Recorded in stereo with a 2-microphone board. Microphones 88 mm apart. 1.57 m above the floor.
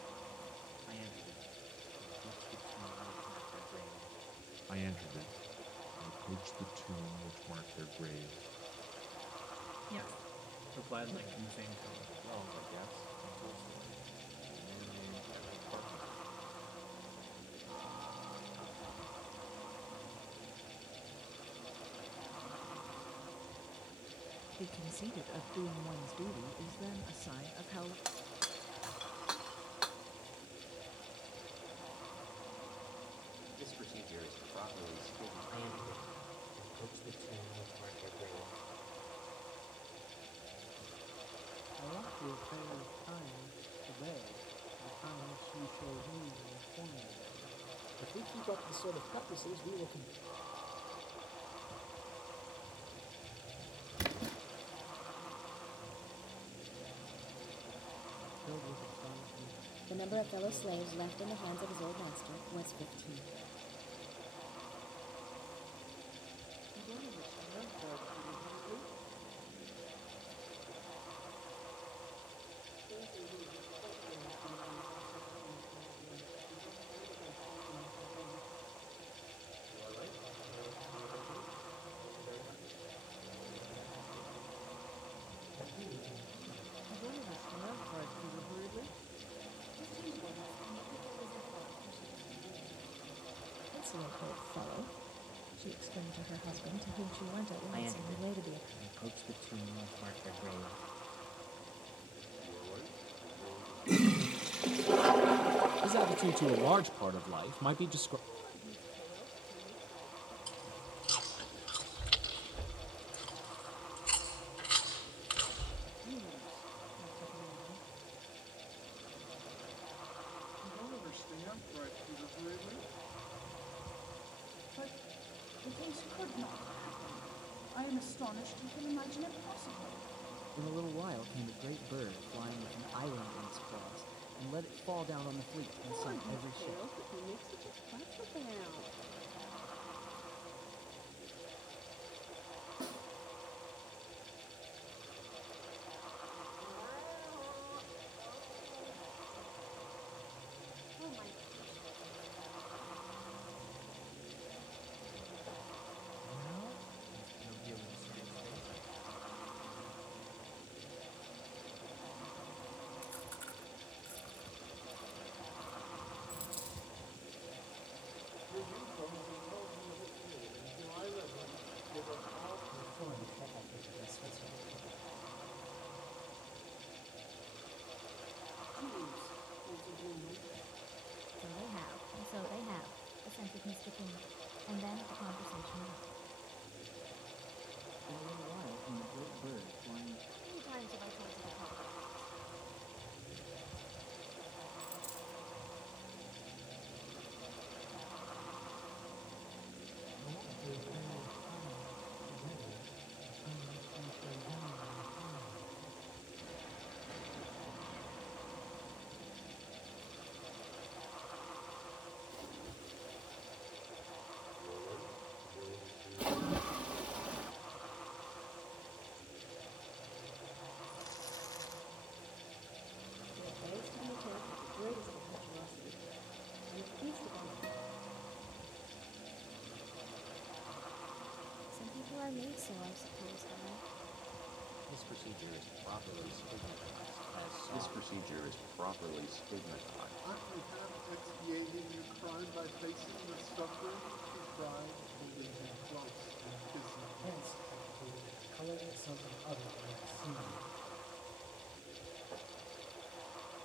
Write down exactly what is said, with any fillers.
I answered it. I approached the tomb which marked their grave. Yes. Replied like in the same tone. Well, I guess. Be conceited of doing one's duty is then a sign of how this procedure is properly student oriented. Approach the tomb which marked their grave. I want your fair time today, the time which you showed me in the former day. If we keep up this sort of practices, we will continue. The number of fellow slaves left in the hands of his old master was fifteen. Excellent old fellow, she exclaimed to her husband, to whom she went at once and related the occurrence. I approached the tomb which marked their grave. His attitude to a large part of life might be described. Astonished you can imagine it possible. In a little while came a great bird flying with an island in its claws, and let it fall down on the fleet and sunk every ship. He makes such a fuss about. So they have, assented Mister King, and then the conversation went. In a little while came a great bird flying. How many times have I told you to talk about this? Are made so, I suppose, Henry. This procedure is properly stigmatized. As this procedure is properly stigmatized. Aren't we half expiating your crime by facing the suffering? He cried, holding him close and kissing. Hence, I believe it's colored something other than the scene.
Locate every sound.
0.9 s a man speaking: 20° right (ahead or behind), 2.5 m
4.7 s a man speaking: 5° right (ahead or behind), 1.2 m
9.9 s a woman speaking: 20° right (ahead or behind), 2 m
12.2 s a man speaking: 80° right, 1.6 m
17.7 s laughter: 40° right (ahead or behind), 1.8 m
24.6 s a woman speaking: 5° right (ahead or behind), 0.7 m
28.1 s breaking glass: 10° right (ahead or behind), 0.7 m
33.6 s a man speaking: 50° right (ahead or behind), 3 m
35.5 s a man speaking: 20° left (ahead or behind), 5.5 m
41.8 s a man speaking: 35° left (ahead or behind), 1.2 m
48.0 s a man speaking: 70° left (ahead or behind), 1.0 m
50.2 s laughter: 50° right (ahead or behind), 8.5 m
54.0 s a splash: 45° right (ahead or behind), 1.9 m
58.5 s a man speaking: 45° right (ahead or behind), 0.8 m
59.9 s a woman speaking: 60° left (ahead or behind), 0.6 m
66.8 s a man speaking: 70° right (ahead or behind), 3 m
72.9 s a woman speaking: 20° left (ahead or behind), 5.5 m
79.7 s a man speaking: 75° right (ahead or behind), 6 m
85.5 s a man speaking: 35° right (ahead or behind), 8.5 m
86.9 s a man speaking: 40° right (ahead or behind), 0.7 m
89.8 s a woman speaking: 25° right (ahead or behind), 9.5 m
93.7 s a woman speaking: 80° right, 1.7 m
97.7 s a man speaking: 20° right (ahead or behind), 2.5 m
102.4 s a man speaking: 40° right (ahead or behind), 3.5 m
103.9 s a toilet flushing: 10° right (ahead or behind), 0.8 m
105.8 s a man speaking: 80° right, 0.6 m
108.3 s a woman speaking: 50° left (ahead or behind), 2 m
110.5 s chewing: 10° left (ahead or behind), 8.5 m
116.0 s a woman speaking: 10° right (ahead or behind), 1.8 m
120.6 s a man speaking: 20° left (ahead or behind), 3.5 m
124.8 s a woman speaking: 40° left (ahead or behind), 3.5 m
130.6 s a man speaking: 55° right (ahead or behind), 0.5 m
135.9 s a woman speaking: 5° left (ahead or behind), 0.7 m
142.8 s a snare drum: 50° right (ahead or behind), 4.5 m
146.6 s crying: 40° right (ahead or behind), 2.5 m
151.0 s a woman speaking: 25° right (ahead or behind), 4 m
156.2 s a man speaking: 30° left (ahead or behind), 0.9 m
163.0 s chewing: 20° left (ahead or behind), 2.5 m
166.3 s a dropped coin: 80° right, 7.5 m
168.5 s a man speaking: 10° right (ahead or behind), 6 m
172.7 s a woman speaking: 35° right (ahead or behind), 8 m
178.7 s a woman speaking: 20° left (ahead or behind), 5 m
181.4 s a woman speaking: 20° right (ahead or behind), 1.4 m
188.1 s a man speaking: 50° right (ahead or behind), 1.4 m
190.3 s a woman speaking: 45° right (ahead or behind), 1.9 m
194.8 s a dropped coin: 30° left (ahead or behind), 2 m
200.2 s a man speaking: 40° left (ahead or behind), 6 m
206.3 s an explosion: 5° left (ahead or behind), 3 m
212.3 s a splash: 55° right (ahead or behind), 3.5 m
214.6 s a man speaking: 55° right (ahead or behind), 6 m
216.2 s a splash: 15° right (ahead or behind), 1.2 m
220.9 s crumpling: 40° left (ahead or behind), 0.5 m
223.4 s a woman speaking: 75° right (ahead or behind), 4 m
227.6 s a guitar: 65° right (ahead or behind), 4 m
231.7 s a woman speaking: centre (ahead or behind), 0.7 m
234.9 s a man speaking: 80° right, 1.2 m
237.7 s a man speaking: 50° right (ahead or behind), 1.6 m
240.2 s a man speaking: 55° right (ahead or behind), 3.5 m
247.2 s a man speaking: 25° right (ahead or behind), 7.5 m